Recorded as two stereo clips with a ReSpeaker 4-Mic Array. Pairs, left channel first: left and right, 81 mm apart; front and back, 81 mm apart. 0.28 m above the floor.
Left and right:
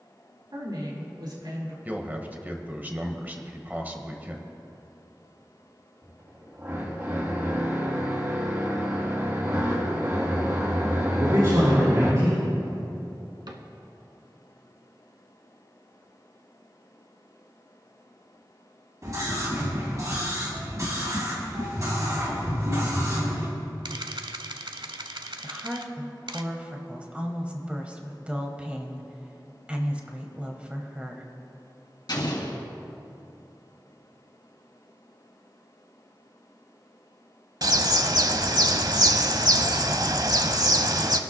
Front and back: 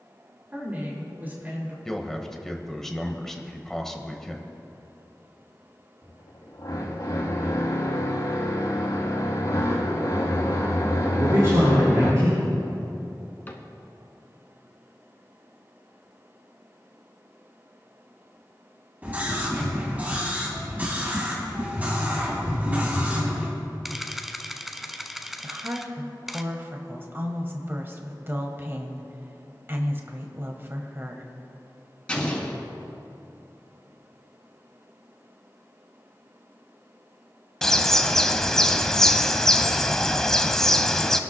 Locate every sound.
0.5 s a woman speaking: 115° right, 4.5 m
1.9 s a man speaking: 80° right, 1.2 m
6.0 s a drill: 35° right, 4.5 m
11.1 s a man speaking: 135° right, 5.5 m
13.5 s a cupboard door: 65° right, 1.4 m
19.0 s a scream: 120° right, 2 m
23.9 s a camera shutter: 95° right, 0.7 m
25.4 s a woman speaking: 150° right, 1.1 m
32.1 s an explosion: 75° left, 2.5 m
37.6 s a bird: 85° right, 0.7 m